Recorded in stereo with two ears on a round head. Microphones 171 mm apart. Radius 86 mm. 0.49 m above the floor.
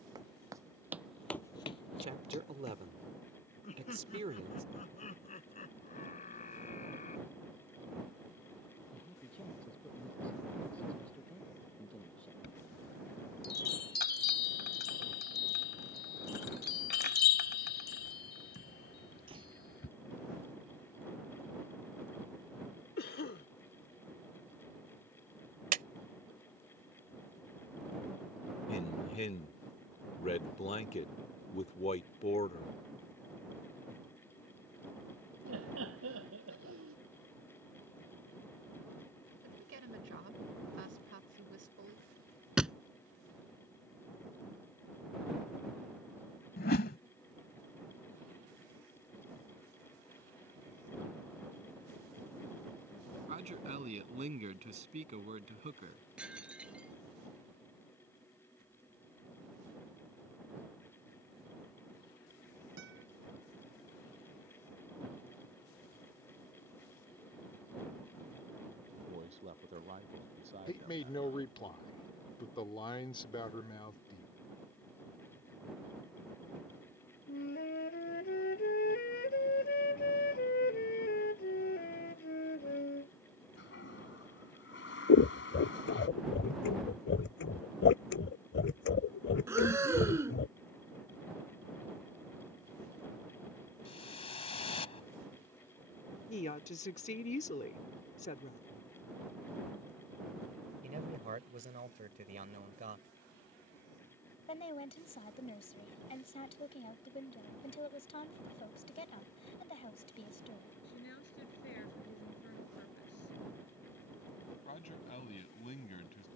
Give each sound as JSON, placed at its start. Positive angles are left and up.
{"t": 0.1, "sound": "footsteps", "side_deg": -20}
{"t": 2.0, "sound": "a man speaking", "side_deg": -30}
{"t": 3.6, "sound": "laughter", "side_deg": 40}
{"t": 8.9, "sound": "a man speaking", "side_deg": 5}
{"t": 12.4, "sound": "a chime", "side_deg": 50}
{"t": 19.3, "sound": "a door slam", "side_deg": -30}
{"t": 23.0, "sound": "a cough", "side_deg": 50}
{"t": 25.7, "sound": "a clap", "side_deg": -45}
{"t": 28.7, "sound": "a man speaking", "side_deg": 35}
{"t": 35.5, "sound": "laughter", "side_deg": -75}
{"t": 39.4, "sound": "a woman speaking", "side_deg": -65}
{"t": 42.6, "sound": "a thud", "side_deg": -5}
{"t": 46.6, "sound": "a whoosh", "side_deg": 50}
{"t": 53.3, "sound": "a man speaking", "side_deg": -35}
{"t": 56.2, "sound": "dishes clattering", "side_deg": -5}
{"t": 62.8, "sound": "a guitar", "side_deg": -65}
{"t": 68.9, "sound": "a man speaking", "side_deg": -35}
{"t": 70.7, "sound": "a man speaking", "side_deg": 25}
{"t": 77.3, "sound": "a flute", "side_deg": 55}
{"t": 83.6, "sound": "a toilet flushing", "side_deg": 65}
{"t": 85.1, "sound": "scissors", "side_deg": 60}
{"t": 89.5, "sound": "breathing", "side_deg": -15}
{"t": 93.8, "sound": "a whoosh", "side_deg": 30}
{"t": 96.3, "sound": "a woman speaking", "side_deg": 35}
{"t": 100.8, "sound": "a man speaking", "side_deg": -45}
{"t": 104.5, "sound": "a woman speaking", "side_deg": 30}
{"t": 110.8, "sound": "a woman speaking", "side_deg": 60}
{"t": 114.7, "sound": "a man speaking", "side_deg": 40}